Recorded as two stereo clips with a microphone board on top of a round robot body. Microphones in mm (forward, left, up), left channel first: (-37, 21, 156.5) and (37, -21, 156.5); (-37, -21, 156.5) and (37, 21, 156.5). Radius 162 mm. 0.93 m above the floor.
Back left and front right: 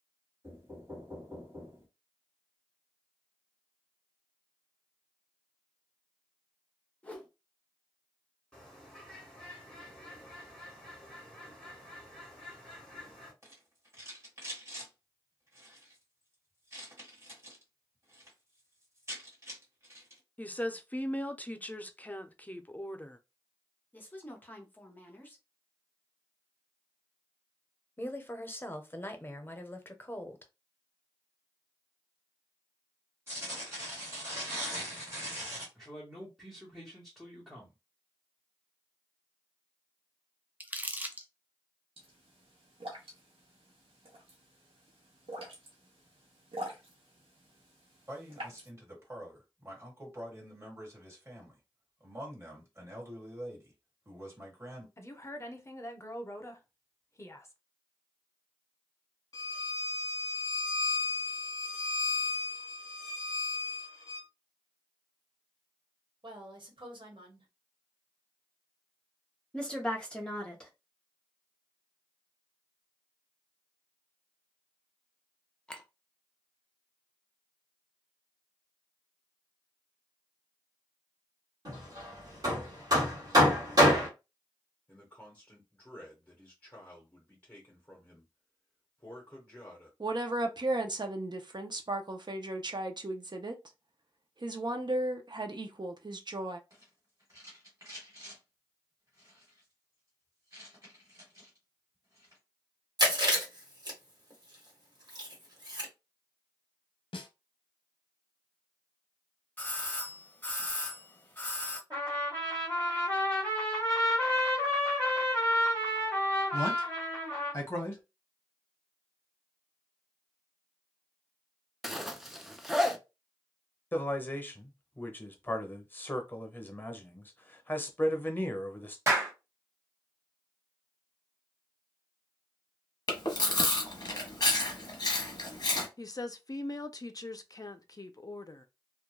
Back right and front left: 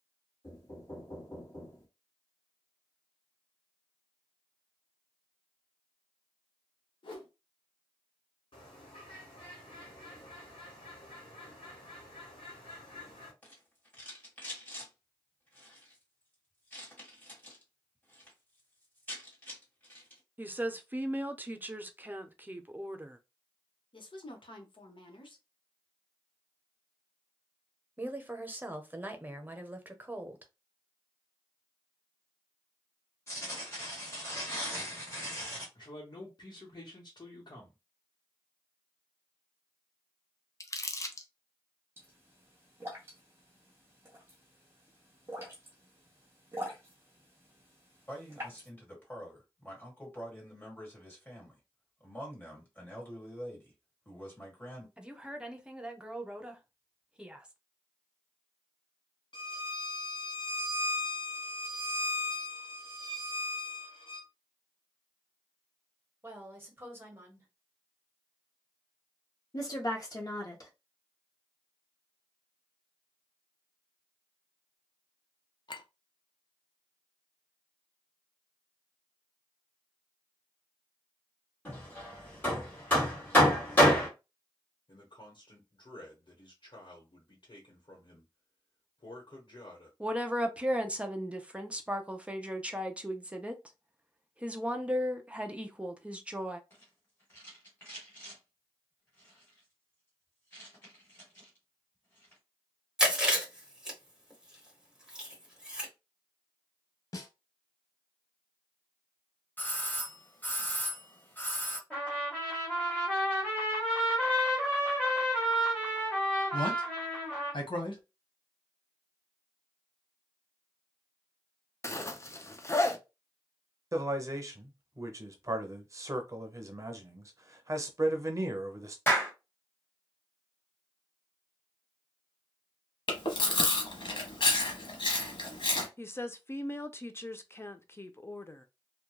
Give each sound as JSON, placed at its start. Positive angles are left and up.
{"t": 0.4, "sound": "knocking", "azimuth_deg": -95, "distance_m": 1.5}
{"t": 7.0, "sound": "a whoosh", "azimuth_deg": -135, "distance_m": 0.7}
{"t": 8.5, "sound": "a bird", "azimuth_deg": -130, "distance_m": 1.1}
{"t": 13.4, "sound": "a rattle", "azimuth_deg": -85, "distance_m": 1.8}
{"t": 20.4, "sound": "a woman speaking", "azimuth_deg": 85, "distance_m": 0.6}
{"t": 23.9, "sound": "a woman speaking", "azimuth_deg": -145, "distance_m": 0.9}
{"t": 28.0, "sound": "a woman speaking", "azimuth_deg": 90, "distance_m": 0.7}
{"t": 33.3, "sound": "tearing paper", "azimuth_deg": -90, "distance_m": 0.9}
{"t": 35.8, "sound": "a man speaking", "azimuth_deg": -115, "distance_m": 1.0}
{"t": 40.6, "sound": "crumpling", "azimuth_deg": -100, "distance_m": 0.6}
{"t": 42.0, "sound": "a pop", "azimuth_deg": -30, "distance_m": 0.6}
{"t": 48.1, "sound": "a man speaking", "azimuth_deg": -85, "distance_m": 1.8}
{"t": 55.0, "sound": "a woman speaking", "azimuth_deg": 105, "distance_m": 0.8}
{"t": 59.3, "sound": "a violin", "azimuth_deg": -165, "distance_m": 0.9}
{"t": 66.2, "sound": "a woman speaking", "azimuth_deg": -30, "distance_m": 1.2}
{"t": 69.5, "sound": "a woman speaking", "azimuth_deg": -135, "distance_m": 0.9}
{"t": 75.7, "sound": "a clink", "azimuth_deg": -130, "distance_m": 0.5}
{"t": 81.7, "sound": "hammering", "azimuth_deg": -80, "distance_m": 1.4}
{"t": 84.9, "sound": "a man speaking", "azimuth_deg": -140, "distance_m": 1.2}
{"t": 90.0, "sound": "a woman speaking", "azimuth_deg": -45, "distance_m": 0.5}
{"t": 96.7, "sound": "a rattle", "azimuth_deg": -80, "distance_m": 1.6}
{"t": 103.0, "sound": "chewing", "azimuth_deg": -50, "distance_m": 1.4}
{"t": 107.1, "sound": "a snare drum", "azimuth_deg": 165, "distance_m": 0.6}
{"t": 109.6, "sound": "a doorbell", "azimuth_deg": 180, "distance_m": 1.2}
{"t": 111.9, "sound": "a trumpet", "azimuth_deg": -80, "distance_m": 0.7}
{"t": 116.5, "sound": "a man speaking", "azimuth_deg": -150, "distance_m": 1.3}
{"t": 121.8, "sound": "a zipper", "azimuth_deg": -115, "distance_m": 0.6}
{"t": 123.9, "sound": "a man speaking", "azimuth_deg": 85, "distance_m": 0.6}
{"t": 129.1, "sound": "a clap", "azimuth_deg": -85, "distance_m": 1.7}
{"t": 133.1, "sound": "chewing", "azimuth_deg": -170, "distance_m": 0.9}
{"t": 136.0, "sound": "a woman speaking", "azimuth_deg": 160, "distance_m": 0.5}